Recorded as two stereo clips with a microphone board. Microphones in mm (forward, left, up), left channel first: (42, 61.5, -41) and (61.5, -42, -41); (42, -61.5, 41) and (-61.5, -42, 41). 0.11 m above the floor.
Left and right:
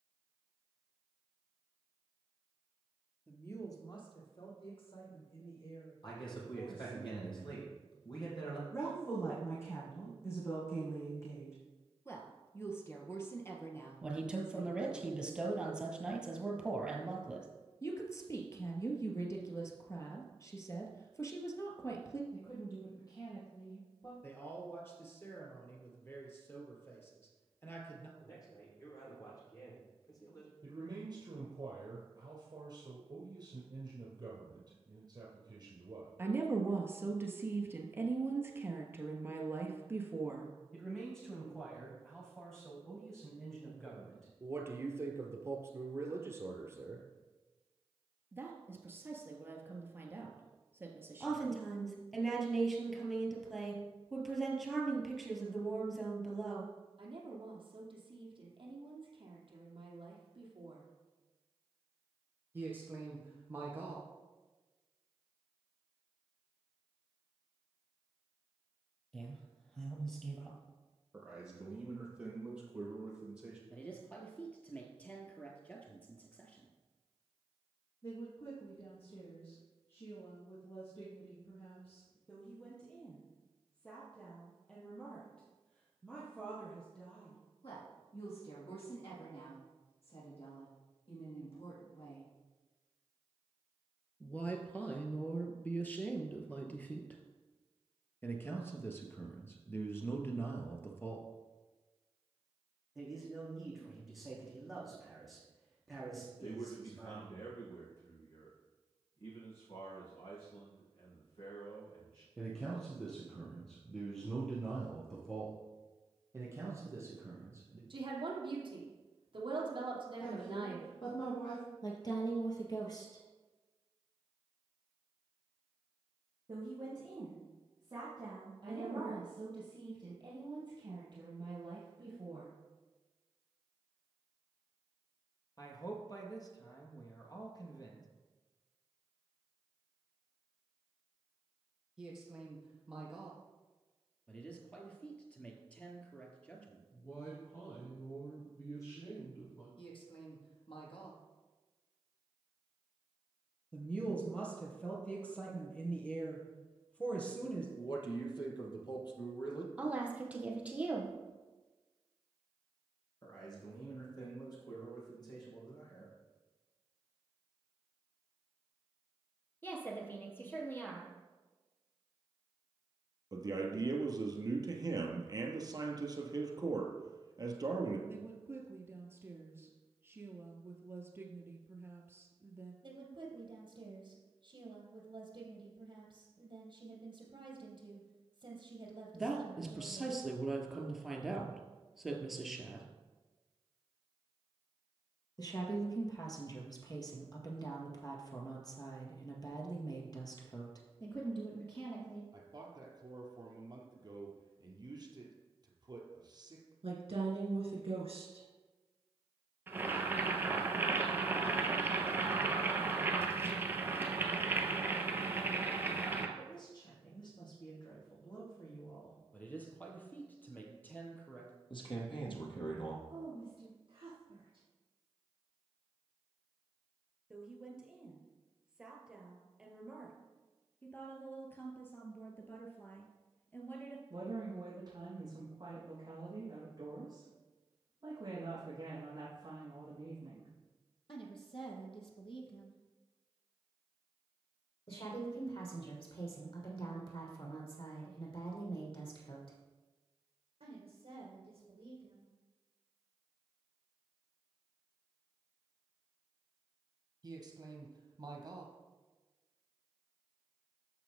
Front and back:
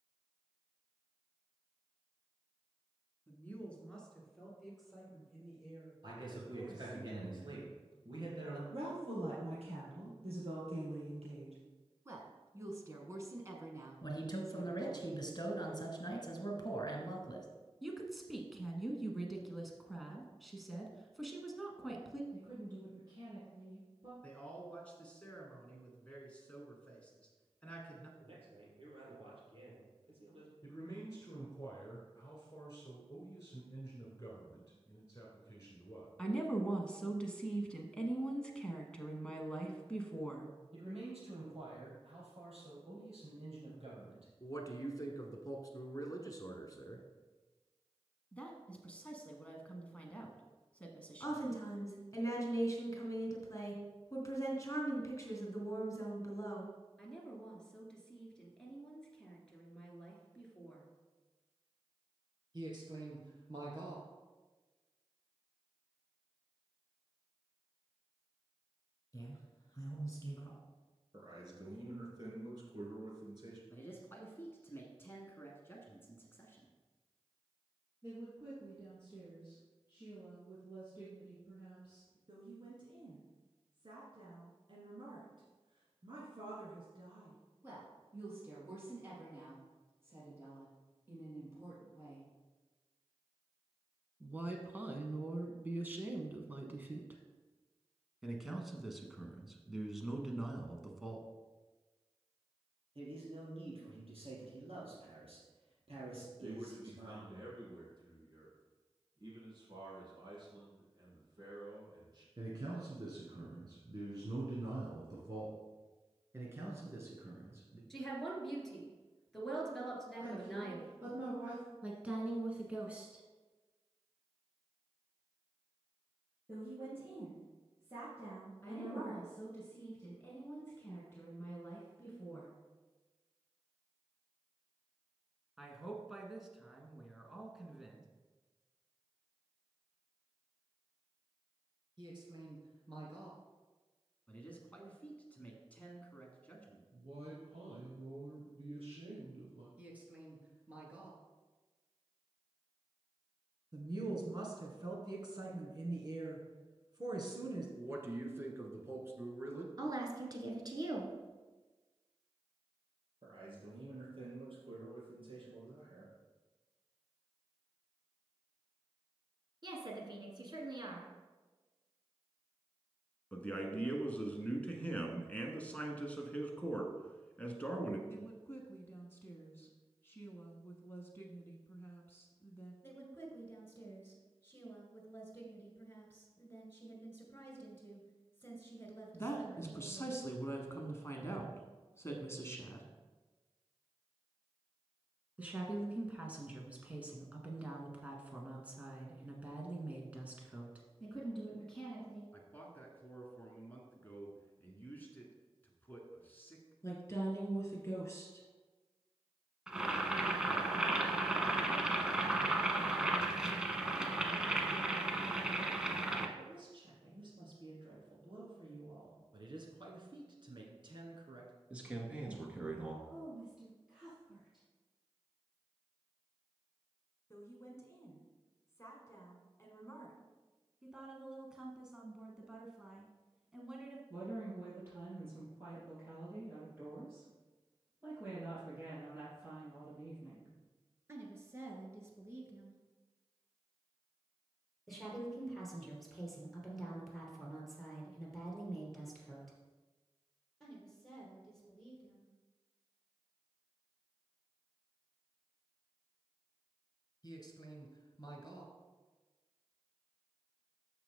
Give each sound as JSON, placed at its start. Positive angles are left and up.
{"t": 3.3, "sound": "a woman speaking", "azimuth_deg": 35, "distance_m": 1.3}
{"t": 6.0, "sound": "a man speaking", "azimuth_deg": 130, "distance_m": 3.5}
{"t": 8.7, "sound": "a woman speaking", "azimuth_deg": 165, "distance_m": 3.0}
{"t": 12.1, "sound": "a woman speaking", "azimuth_deg": 140, "distance_m": 1.3}
{"t": 14.0, "sound": "a man speaking", "azimuth_deg": 0, "distance_m": 1.5}
{"t": 17.8, "sound": "a woman speaking", "azimuth_deg": 80, "distance_m": 1.3}
{"t": 22.3, "sound": "a woman speaking", "azimuth_deg": 135, "distance_m": 2.5}
{"t": 24.2, "sound": "a man speaking", "azimuth_deg": 55, "distance_m": 2.0}
{"t": 28.2, "sound": "a man speaking", "azimuth_deg": 150, "distance_m": 4.0}
{"t": 30.6, "sound": "a man speaking", "azimuth_deg": -60, "distance_m": 1.7}
{"t": 36.2, "sound": "a woman speaking", "azimuth_deg": -75, "distance_m": 1.2}
{"t": 40.7, "sound": "a man speaking", "azimuth_deg": -175, "distance_m": 4.0}
{"t": 44.4, "sound": "a man speaking", "azimuth_deg": -35, "distance_m": 1.3}
{"t": 48.3, "sound": "a woman speaking", "azimuth_deg": -65, "distance_m": 1.2}
{"t": 51.2, "sound": "a woman speaking", "azimuth_deg": 10, "distance_m": 1.8}
{"t": 57.0, "sound": "a woman speaking", "azimuth_deg": -95, "distance_m": 2.5}
{"t": 62.5, "sound": "a man speaking", "azimuth_deg": -150, "distance_m": 3.0}
{"t": 69.1, "sound": "a man speaking", "azimuth_deg": 20, "distance_m": 1.7}
{"t": 71.1, "sound": "a man speaking", "azimuth_deg": -155, "distance_m": 3.0}
{"t": 73.7, "sound": "a man speaking", "azimuth_deg": 35, "distance_m": 1.2}
{"t": 78.0, "sound": "a woman speaking", "azimuth_deg": 105, "distance_m": 3.0}
{"t": 82.3, "sound": "a woman speaking", "azimuth_deg": 180, "distance_m": 1.9}
{"t": 87.6, "sound": "a woman speaking", "azimuth_deg": 105, "distance_m": 4.0}
{"t": 94.2, "sound": "a woman speaking", "azimuth_deg": 140, "distance_m": 1.1}
{"t": 98.2, "sound": "a man speaking", "azimuth_deg": 85, "distance_m": 1.2}
{"t": 103.0, "sound": "a man speaking", "azimuth_deg": -170, "distance_m": 4.0}
{"t": 106.4, "sound": "a man speaking", "azimuth_deg": 125, "distance_m": 4.5}
{"t": 112.4, "sound": "a man speaking", "azimuth_deg": -175, "distance_m": 1.8}
{"t": 116.3, "sound": "a man speaking", "azimuth_deg": -135, "distance_m": 2.0}
{"t": 117.9, "sound": "a woman speaking", "azimuth_deg": -100, "distance_m": 2.5}
{"t": 120.2, "sound": "a woman speaking", "azimuth_deg": 110, "distance_m": 2.5}
{"t": 121.8, "sound": "a woman speaking", "azimuth_deg": 100, "distance_m": 1.4}
{"t": 126.5, "sound": "a woman speaking", "azimuth_deg": -125, "distance_m": 3.0}
{"t": 128.6, "sound": "a woman speaking", "azimuth_deg": -70, "distance_m": 2.5}
{"t": 135.6, "sound": "a man speaking", "azimuth_deg": 85, "distance_m": 1.4}
{"t": 142.0, "sound": "a man speaking", "azimuth_deg": -160, "distance_m": 2.5}
{"t": 144.3, "sound": "a man speaking", "azimuth_deg": 45, "distance_m": 1.4}
{"t": 146.9, "sound": "a woman speaking", "azimuth_deg": 155, "distance_m": 3.0}
{"t": 149.8, "sound": "a man speaking", "azimuth_deg": 95, "distance_m": 2.5}
{"t": 153.7, "sound": "a woman speaking", "azimuth_deg": 175, "distance_m": 2.0}
{"t": 157.8, "sound": "a man speaking", "azimuth_deg": 110, "distance_m": 1.6}
{"t": 159.8, "sound": "a woman speaking", "azimuth_deg": -150, "distance_m": 1.6}
{"t": 163.2, "sound": "a man speaking", "azimuth_deg": 145, "distance_m": 3.5}
{"t": 169.6, "sound": "a woman speaking", "azimuth_deg": 160, "distance_m": 1.8}
{"t": 173.3, "sound": "a man speaking", "azimuth_deg": -80, "distance_m": 1.3}
{"t": 178.1, "sound": "a woman speaking", "azimuth_deg": -45, "distance_m": 1.3}
{"t": 182.8, "sound": "a woman speaking", "azimuth_deg": -75, "distance_m": 2.5}
{"t": 189.1, "sound": "a woman speaking", "azimuth_deg": 5, "distance_m": 1.2}
{"t": 195.4, "sound": "a woman speaking", "azimuth_deg": 100, "distance_m": 1.7}
{"t": 201.0, "sound": "a woman speaking", "azimuth_deg": 70, "distance_m": 1.7}
{"t": 202.3, "sound": "a man speaking", "azimuth_deg": -75, "distance_m": 1.7}
{"t": 206.8, "sound": "a woman speaking", "azimuth_deg": -75, "distance_m": 3.0}
{"t": 209.7, "sound": "boiling", "azimuth_deg": -115, "distance_m": 1.0}
{"t": 216.4, "sound": "a woman speaking", "azimuth_deg": 140, "distance_m": 4.5}
{"t": 219.3, "sound": "a man speaking", "azimuth_deg": 170, "distance_m": 1.6}
{"t": 221.7, "sound": "a man speaking", "azimuth_deg": 95, "distance_m": 2.0}
{"t": 223.0, "sound": "a woman speaking", "azimuth_deg": -105, "distance_m": 3.0}
{"t": 227.3, "sound": "a woman speaking", "azimuth_deg": -5, "distance_m": 1.7}
{"t": 230.8, "sound": "a woman speaking", "azimuth_deg": 100, "distance_m": 1.1}
{"t": 234.1, "sound": "a woman speaking", "azimuth_deg": -125, "distance_m": 4.5}
{"t": 241.1, "sound": "a woman speaking", "azimuth_deg": 110, "distance_m": 1.8}
{"t": 244.9, "sound": "a woman speaking", "azimuth_deg": 80, "distance_m": 3.0}
{"t": 250.6, "sound": "a woman speaking", "azimuth_deg": -95, "distance_m": 4.0}
{"t": 257.2, "sound": "a man speaking", "azimuth_deg": -50, "distance_m": 1.7}